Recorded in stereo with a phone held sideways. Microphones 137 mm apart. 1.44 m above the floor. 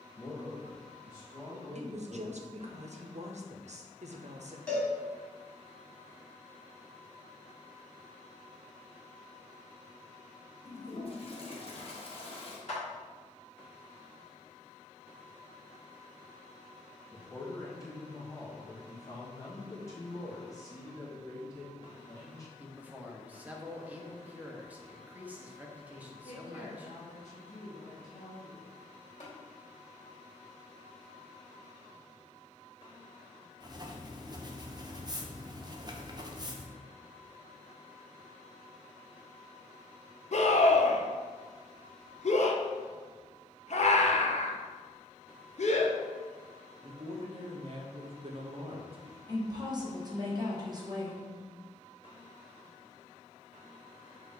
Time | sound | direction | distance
0.2 | a man speaking | 15° left (ahead or behind) | 0.6 m
1.8 | a woman speaking | 55° right (ahead or behind) | 0.5 m
4.7 | a cowbell | 10° left (ahead or behind) | 1.7 m
10.7 | a toilet flushing | 45° left (ahead or behind) | 0.9 m
12.7 | a clap | 55° left (ahead or behind) | 1.8 m
17.1 | a man speaking | 25° left (ahead or behind) | 1.5 m
22.6 | a man speaking | 10° right (ahead or behind) | 0.7 m
26.2 | a woman speaking | 70° left (ahead or behind) | 1.4 m
29.2 | tapping | 60° left (ahead or behind) | 1.9 m
33.6 | writing | 30° right (ahead or behind) | 0.5 m
40.3 | a scream | 55° left (ahead or behind) | 0.6 m
46.8 | a man speaking | 45° right (ahead or behind) | 0.8 m
49.3 | a woman speaking | 30° right (ahead or behind) | 1.2 m